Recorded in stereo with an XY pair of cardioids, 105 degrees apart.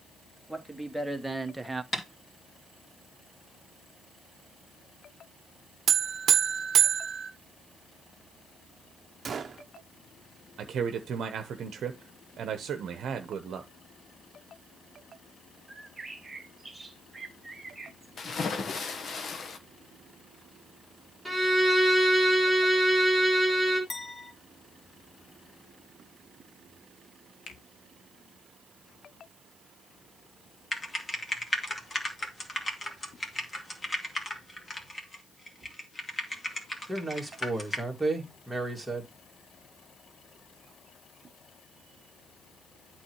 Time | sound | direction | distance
0.5 | a man speaking | 5° left | 2 m
1.9 | tapping | 25° left | 3 m
5.9 | a buzzer | 55° right | 0.9 m
9.2 | a gunshot | 40° right | 0.9 m
10.6 | a man speaking | 60° right | 0.9 m
15.7 | a bird | 10° right | 3 m
18.2 | a splash | 45° left | 1.3 m
21.2 | a violin | straight ahead | 2.5 m
23.9 | a clink | 35° left | 1.6 m
27.5 | a finger snap | 60° left | 1.5 m
30.7 | typing on a keyboard | 25° left | 2 m
36.9 | a man speaking | 5° right | 2.5 m